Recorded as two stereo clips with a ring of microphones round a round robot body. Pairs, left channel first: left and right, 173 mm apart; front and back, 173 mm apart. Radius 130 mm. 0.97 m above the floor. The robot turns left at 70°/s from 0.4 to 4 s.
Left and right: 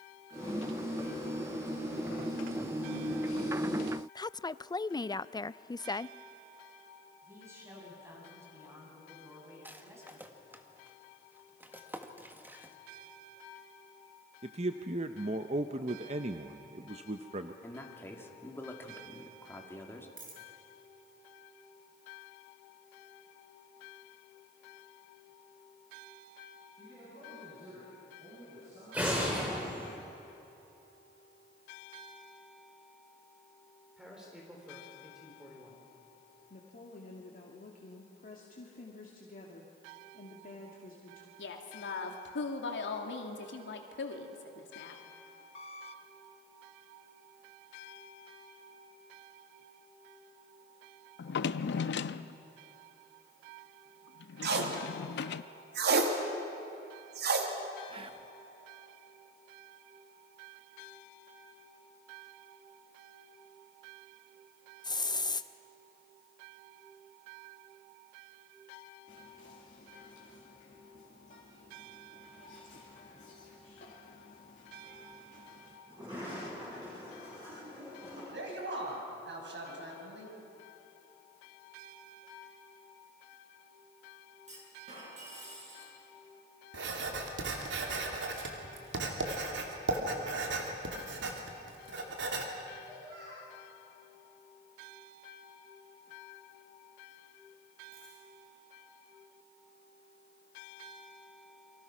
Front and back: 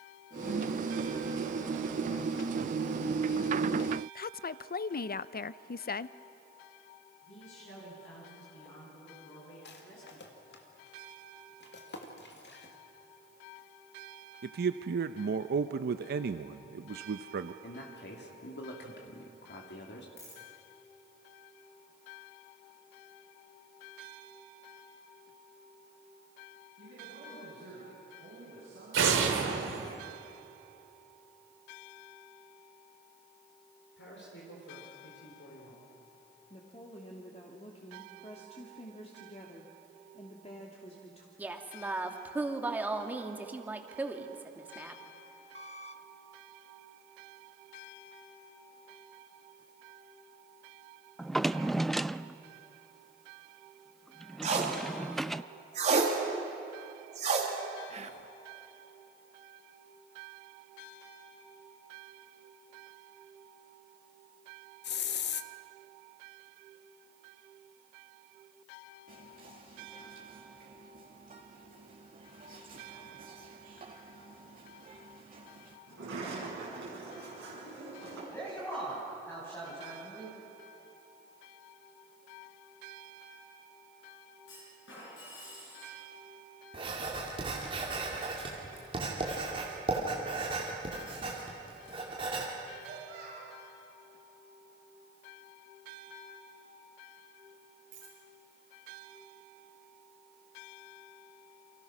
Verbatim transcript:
That's my playmate out there, he said. These shouting fountains beyond the little doorway have rescued. If he appeared more open with anyone, it was with Frederick. In that case, we will accompany you, cried the others. Paris, April first, eighteen forty-one. Napoleon, without looking, pressed two fingers together, and the badge was between. Yes, love, poo by all means if you like pooey, said Miss Mapp.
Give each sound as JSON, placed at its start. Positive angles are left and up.
{"t": 4.2, "sound": "a woman speaking", "azimuth_deg": 25, "distance_m": 0.5}
{"t": 7.2, "sound": "a man speaking", "azimuth_deg": -15, "distance_m": 9.0}
{"t": 9.7, "sound": "a rattle", "azimuth_deg": -10, "distance_m": 1.8}
{"t": 14.4, "sound": "a man speaking", "azimuth_deg": -150, "distance_m": 0.6}
{"t": 17.6, "sound": "a man speaking", "azimuth_deg": 15, "distance_m": 2.5}
{"t": 20.2, "sound": "a dropped coin", "azimuth_deg": -55, "distance_m": 5.5}
{"t": 26.8, "sound": "a man speaking", "azimuth_deg": -150, "distance_m": 8.0}
{"t": 28.9, "sound": "an explosion", "azimuth_deg": -175, "distance_m": 2.5}
{"t": 34.0, "sound": "a man speaking", "azimuth_deg": -5, "distance_m": 4.0}
{"t": 36.5, "sound": "a woman speaking", "azimuth_deg": 55, "distance_m": 2.5}
{"t": 41.4, "sound": "a woman speaking", "azimuth_deg": 100, "distance_m": 2.0}
{"t": 45.5, "sound": "a squeak", "azimuth_deg": 45, "distance_m": 0.9}
{"t": 51.2, "sound": "a drawer", "azimuth_deg": 90, "distance_m": 0.5}
{"t": 54.4, "sound": "tape being pulled", "azimuth_deg": -120, "distance_m": 2.0}
{"t": 57.9, "sound": "whispering", "azimuth_deg": -140, "distance_m": 1.0}
{"t": 64.8, "sound": "a hiss", "azimuth_deg": 20, "distance_m": 0.9}
{"t": 69.1, "sound": "whispering", "azimuth_deg": 140, "distance_m": 2.0}
{"t": 75.9, "sound": "a sliding door", "azimuth_deg": -165, "distance_m": 7.5}
{"t": 78.3, "sound": "a man speaking", "azimuth_deg": -80, "distance_m": 6.0}
{"t": 84.5, "sound": "a clunk", "azimuth_deg": -40, "distance_m": 7.5}
{"t": 86.7, "sound": "writing", "azimuth_deg": -110, "distance_m": 2.5}
{"t": 92.8, "sound": "a child speaking", "azimuth_deg": -145, "distance_m": 8.0}
{"t": 97.9, "sound": "a dropped coin", "azimuth_deg": -160, "distance_m": 9.0}